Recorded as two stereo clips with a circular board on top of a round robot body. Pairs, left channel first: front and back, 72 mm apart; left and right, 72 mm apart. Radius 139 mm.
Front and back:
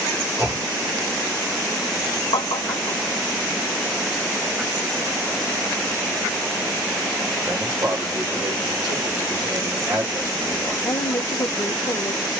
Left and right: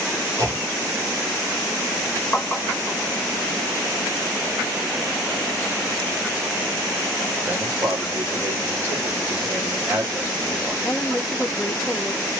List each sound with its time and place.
0.4 s a clunk: 125° right, 2.5 m
2.3 s tapping: 10° left, 0.6 m
7.5 s a man speaking: 145° right, 2 m
10.8 s a woman speaking: 20° left, 0.8 m